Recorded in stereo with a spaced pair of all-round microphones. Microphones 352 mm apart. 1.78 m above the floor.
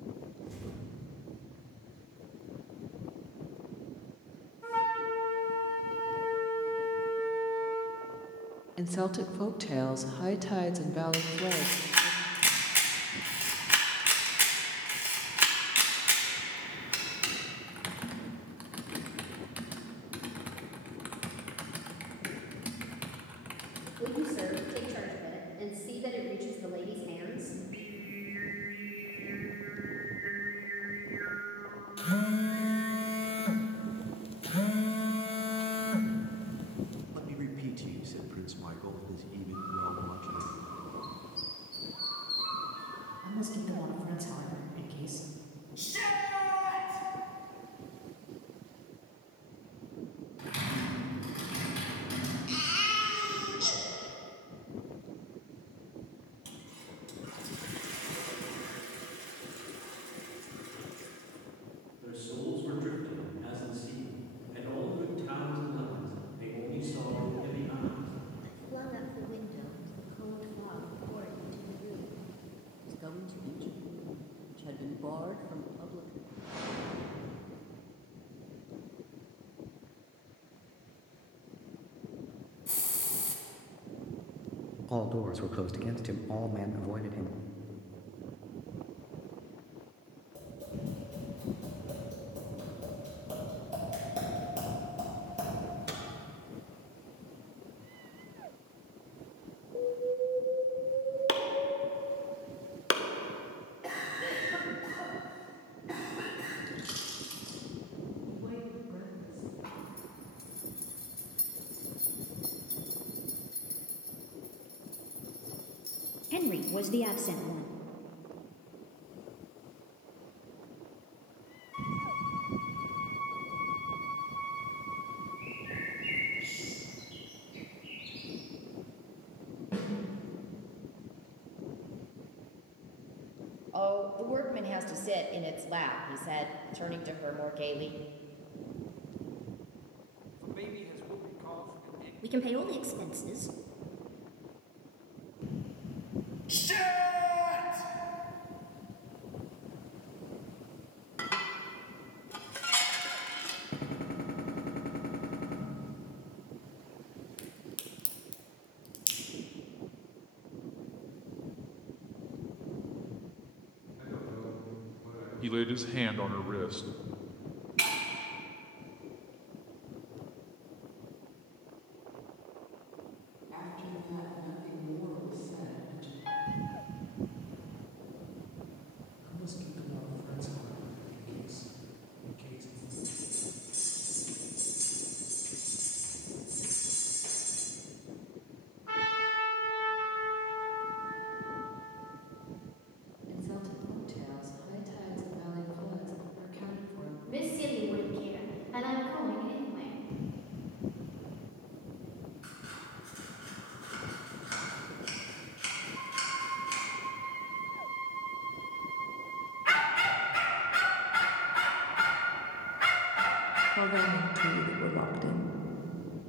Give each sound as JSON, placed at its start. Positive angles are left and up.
{"t": 0.4, "sound": "a thud", "side_deg": 0, "distance_m": 1.6}
{"t": 4.6, "sound": "a flute", "side_deg": 5, "distance_m": 1.4}
{"t": 8.8, "sound": "a woman speaking", "side_deg": 0, "distance_m": 0.6}
{"t": 11.1, "sound": "a camera shutter", "side_deg": -5, "distance_m": 1.4}
{"t": 17.7, "sound": "typing on a keyboard", "side_deg": -5, "distance_m": 0.7}
{"t": 24.0, "sound": "a woman speaking", "side_deg": -10, "distance_m": 1.5}
{"t": 27.5, "sound": "singing", "side_deg": -40, "distance_m": 0.7}
{"t": 32.0, "sound": "a phone buzzing", "side_deg": 15, "distance_m": 0.6}
{"t": 37.1, "sound": "a man speaking", "side_deg": -60, "distance_m": 0.7}
{"t": 39.5, "sound": "a bird", "side_deg": 65, "distance_m": 3.5}
{"t": 43.2, "sound": "a woman speaking", "side_deg": -70, "distance_m": 1.7}
{"t": 45.8, "sound": "a shout", "side_deg": 30, "distance_m": 3.0}
{"t": 50.4, "sound": "typing on a keyboard", "side_deg": -55, "distance_m": 4.5}
{"t": 52.5, "sound": "a baby crying", "side_deg": 50, "distance_m": 1.2}
{"t": 56.5, "sound": "a toilet flushing", "side_deg": -80, "distance_m": 1.1}
{"t": 62.0, "sound": "a man speaking", "side_deg": -35, "distance_m": 4.0}
{"t": 68.4, "sound": "a woman speaking", "side_deg": 20, "distance_m": 1.0}
{"t": 72.8, "sound": "a woman speaking", "side_deg": -15, "distance_m": 0.5}
{"t": 76.2, "sound": "a whoosh", "side_deg": -10, "distance_m": 4.0}
{"t": 82.7, "sound": "a hiss", "side_deg": 60, "distance_m": 1.0}
{"t": 84.9, "sound": "a man speaking", "side_deg": 0, "distance_m": 0.6}
{"t": 90.3, "sound": "tapping", "side_deg": -20, "distance_m": 3.0}
{"t": 95.9, "sound": "a microwave", "side_deg": -30, "distance_m": 1.1}
{"t": 99.8, "sound": "an alarm", "side_deg": -25, "distance_m": 1.2}
{"t": 101.3, "sound": "chopping", "side_deg": 40, "distance_m": 0.7}
{"t": 103.8, "sound": "a cough", "side_deg": 0, "distance_m": 1.8}
{"t": 106.7, "sound": "a pop", "side_deg": -55, "distance_m": 3.0}
{"t": 108.3, "sound": "a woman speaking", "side_deg": -65, "distance_m": 1.7}
{"t": 109.6, "sound": "a zipper", "side_deg": 25, "distance_m": 1.3}
{"t": 116.3, "sound": "a woman speaking", "side_deg": 20, "distance_m": 0.6}
{"t": 121.7, "sound": "a violin", "side_deg": 60, "distance_m": 1.9}
{"t": 125.4, "sound": "a bird", "side_deg": 15, "distance_m": 1.7}
{"t": 129.7, "sound": "a snare drum", "side_deg": 5, "distance_m": 3.0}
{"t": 133.7, "sound": "a woman speaking", "side_deg": -20, "distance_m": 0.7}
{"t": 140.3, "sound": "a man speaking", "side_deg": -70, "distance_m": 0.9}
{"t": 142.2, "sound": "a woman speaking", "side_deg": -30, "distance_m": 0.5}
{"t": 146.5, "sound": "a shout", "side_deg": 20, "distance_m": 1.0}
{"t": 151.2, "sound": "dishes clattering", "side_deg": 5, "distance_m": 0.9}
{"t": 153.7, "sound": "a gunshot", "side_deg": 25, "distance_m": 0.7}
{"t": 157.4, "sound": "a crack", "side_deg": 15, "distance_m": 0.8}
{"t": 164.0, "sound": "a man speaking", "side_deg": 85, "distance_m": 4.0}
{"t": 165.4, "sound": "a man speaking", "side_deg": -5, "distance_m": 0.5}
{"t": 167.8, "sound": "breaking glass", "side_deg": -45, "distance_m": 1.9}
{"t": 173.5, "sound": "a woman speaking", "side_deg": 85, "distance_m": 4.0}
{"t": 176.3, "sound": "a piano", "side_deg": 60, "distance_m": 0.8}
{"t": 179.2, "sound": "a woman speaking", "side_deg": 45, "distance_m": 1.9}
{"t": 182.8, "sound": "a bell", "side_deg": 70, "distance_m": 1.7}
{"t": 188.9, "sound": "a trumpet", "side_deg": 55, "distance_m": 4.0}
{"t": 193.3, "sound": "a woman speaking", "side_deg": -75, "distance_m": 2.0}
{"t": 197.3, "sound": "a woman speaking", "side_deg": 5, "distance_m": 4.0}
{"t": 202.4, "sound": "scissors", "side_deg": -40, "distance_m": 3.0}
{"t": 205.9, "sound": "a violin", "side_deg": -75, "distance_m": 3.5}
{"t": 209.7, "sound": "a dog barking", "side_deg": 35, "distance_m": 1.9}
{"t": 213.8, "sound": "a woman speaking", "side_deg": 35, "distance_m": 0.6}